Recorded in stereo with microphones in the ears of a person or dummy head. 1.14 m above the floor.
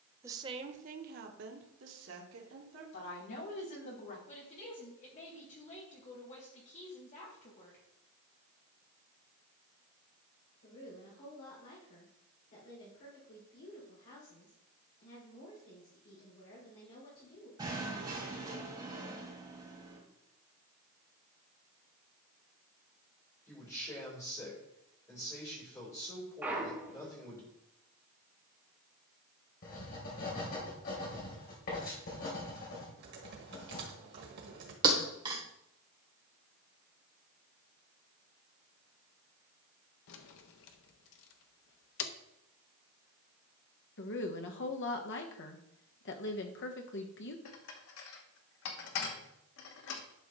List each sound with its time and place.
0.2 s a woman speaking: 15° right (ahead or behind), 1.0 m; by 2.8 s 75° right (ahead or behind), 2 m
2.9 s a woman speaking: 65° left (ahead or behind), 4.5 m
4.3 s a woman speaking: 35° left (ahead or behind), 2.5 m
10.6 s a woman speaking: 55° left (ahead or behind), 3 m
17.6 s knocking: 20° right (ahead or behind), 4 m
23.5 s a man speaking: 15° left (ahead or behind), 3.5 m
26.4 s a clunk: 10° right (ahead or behind), 1.5 m
29.6 s writing: 50° left (ahead or behind), 3 m
33.0 s typing on a keyboard: 50° right (ahead or behind), 1.3 m
34.8 s a thud: 20° right (ahead or behind), 1.4 m
40.1 s keys jangling: 65° left (ahead or behind), 0.7 m
44.0 s a woman speaking: 60° left (ahead or behind), 1.2 m
47.5 s dishes clattering: 75° left (ahead or behind), 1.1 m